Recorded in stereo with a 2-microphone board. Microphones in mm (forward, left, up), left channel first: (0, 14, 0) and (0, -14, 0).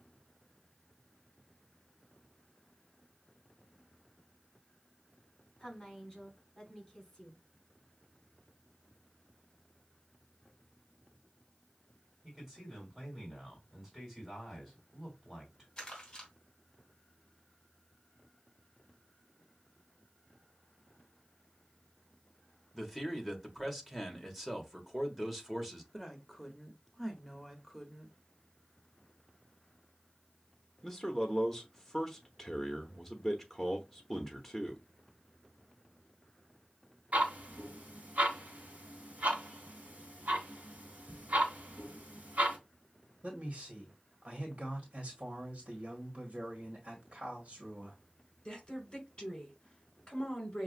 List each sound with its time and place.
5.6 s a woman speaking: 20° left (ahead or behind), 4.5 m
12.2 s a man speaking: centre (ahead or behind), 2.5 m
15.8 s crumpling: 30° left (ahead or behind), 3 m
22.7 s a man speaking: 5° right (ahead or behind), 1.3 m
25.9 s a woman speaking: 5° right (ahead or behind), 1.1 m
30.8 s a man speaking: centre (ahead or behind), 0.8 m
37.1 s ticking: 70° right (ahead or behind), 1.6 m
43.2 s a man speaking: 45° right (ahead or behind), 1.6 m
48.5 s a woman speaking: 30° left (ahead or behind), 2.5 m